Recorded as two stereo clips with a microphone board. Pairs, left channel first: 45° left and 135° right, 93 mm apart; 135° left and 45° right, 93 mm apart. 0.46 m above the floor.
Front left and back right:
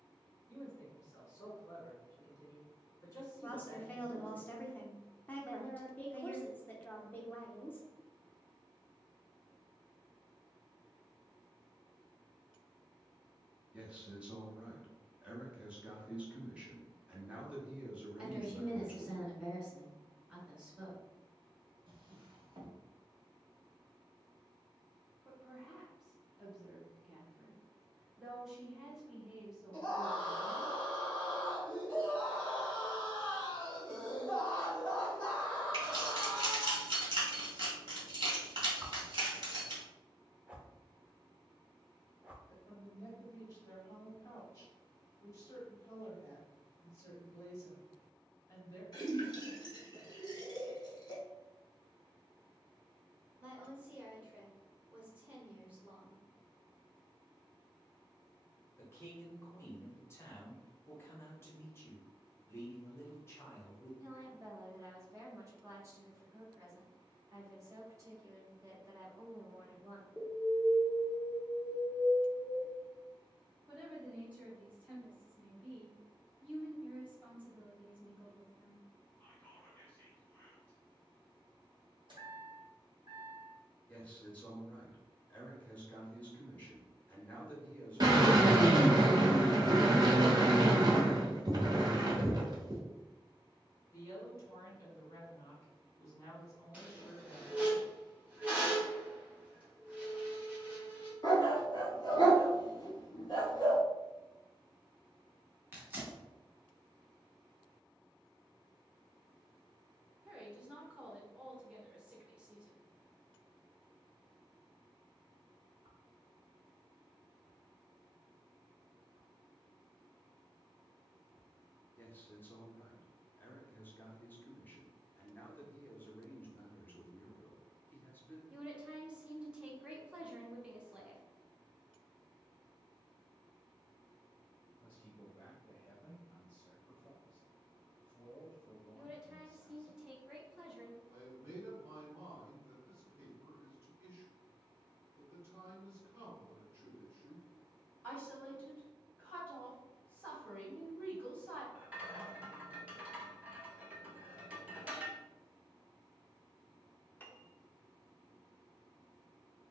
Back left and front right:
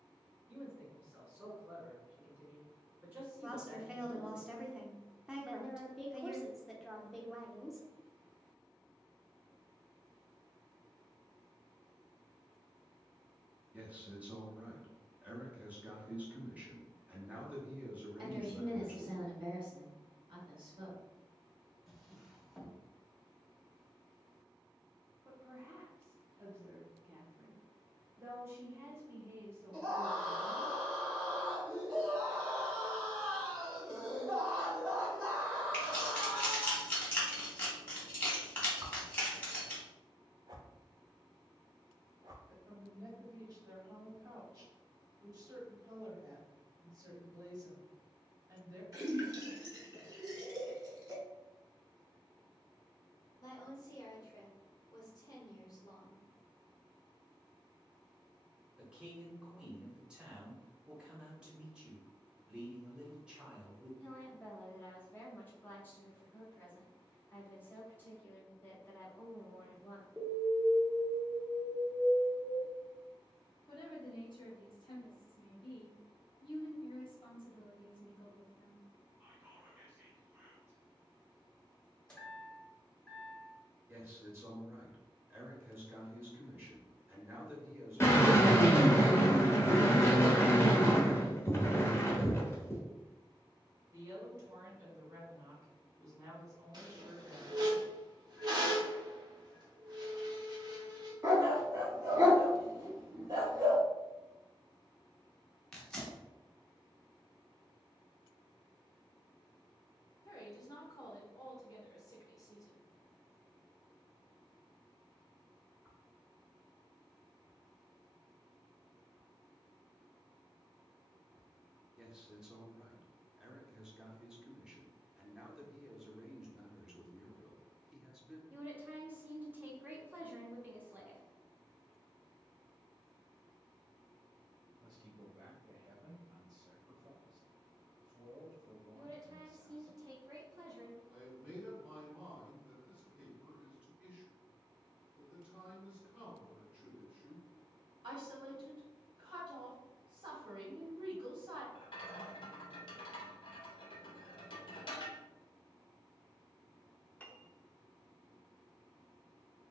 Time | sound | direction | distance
0.5 | a man speaking | 15° left | 1.7 m
3.4 | a woman speaking | 20° left | 0.7 m
5.4 | a woman speaking | 45° left | 0.7 m
13.7 | a man speaking | 85° right | 1.0 m
18.2 | a woman speaking | 55° right | 1.9 m
21.9 | a drawer | 135° right | 0.8 m
25.2 | a woman speaking | 55° right | 0.8 m
29.7 | a scream | 10° left | 1.2 m
35.7 | keys jangling | 160° right | 1.6 m
38.8 | a whoosh | 60° right | 0.6 m
42.5 | a woman speaking | 5° right | 1.8 m
48.9 | a splash | 5° left | 1.1 m
53.4 | a woman speaking | 160° left | 1.5 m
58.8 | a man speaking | 25° left | 1.0 m
64.0 | a woman speaking | 165° right | 1.3 m
70.2 | an alarm | 75° right | 1.1 m
73.7 | a woman speaking | 150° left | 1.7 m
79.2 | whispering | 5° right | 1.3 m
82.1 | a chime | 150° right | 1.3 m
83.9 | a man speaking | 5° right | 1.4 m
88.0 | a drill | 165° right | 0.8 m
93.9 | a woman speaking | straight ahead | 1.8 m
96.7 | a squeak | 65° right | 1.1 m
101.2 | a dog barking | 5° left | 1.4 m
105.7 | tearing paper | 155° right | 1.0 m
110.2 | a woman speaking | 155° left | 1.2 m
115.8 | a whoosh | 110° right | 0.8 m
122.0 | a man speaking | 30° left | 0.7 m
128.5 | a woman speaking | 75° right | 0.8 m
134.8 | a man speaking | 15° right | 1.7 m
138.9 | a woman speaking | 55° right | 1.1 m
141.1 | a man speaking | 110° right | 1.5 m
148.0 | a woman speaking | 30° right | 1.7 m
151.8 | a rattle | 155° left | 0.6 m
157.2 | a piano | 85° left | 0.5 m